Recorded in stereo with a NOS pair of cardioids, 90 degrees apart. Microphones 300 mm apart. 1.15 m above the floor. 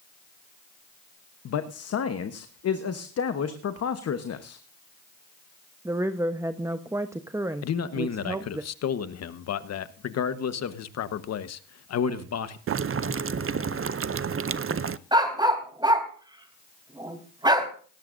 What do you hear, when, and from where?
1.4 s a man speaking: 55° left, 1.1 m
5.8 s a woman speaking: 10° right, 0.9 m
7.6 s a man speaking: 60° left, 1.2 m
12.7 s boiling: 45° right, 0.5 m
15.1 s a dog barking: 15° right, 3 m